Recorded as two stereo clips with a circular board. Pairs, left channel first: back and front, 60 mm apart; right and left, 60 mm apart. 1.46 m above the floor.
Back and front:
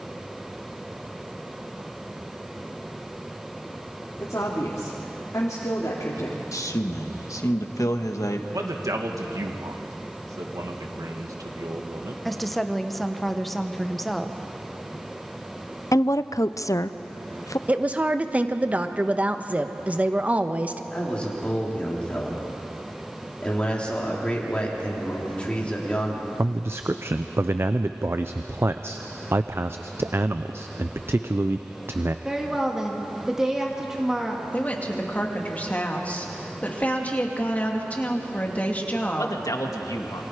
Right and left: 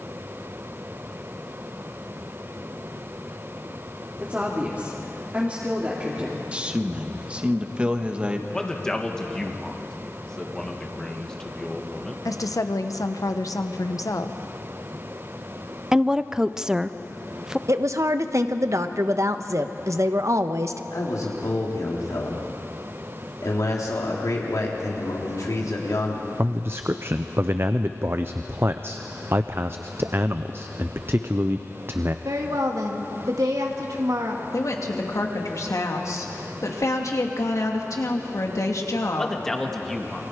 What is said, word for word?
It's obvious. I'm skilled at trajectory. Suman seemed to fill his idea. What the devil do you want? Said one of the grooms to the old woman. As to settling some farther sum for himself. And what a coat, sir. It was hard to think of the doctor without Zip, as they were always... I was a bold young fellow, and when I saw a great white thing among the trees of yonder... From the description of inanimate bodies and plants, I passed to animals, and particularly to men. Very well then, the day after tomorrow. They went to the carpenter's house, but found he had gone out of town for a day's job. What the devil do you want?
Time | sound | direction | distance
4.2 | a woman speaking | 155° left | 2.5 m
6.5 | a man speaking | 160° left | 1.5 m
8.5 | a man speaking | 15° right | 2 m
12.2 | a woman speaking | 90° right | 1.3 m
15.9 | a woman speaking | 170° left | 0.6 m
17.7 | a woman speaking | 65° left | 1.1 m
20.9 | a man speaking | 110° right | 4 m
26.4 | a man speaking | 45° left | 0.6 m
32.2 | a woman speaking | 80° left | 2 m
34.5 | a woman speaking | 115° right | 2.5 m
39.2 | a man speaking | 175° right | 2 m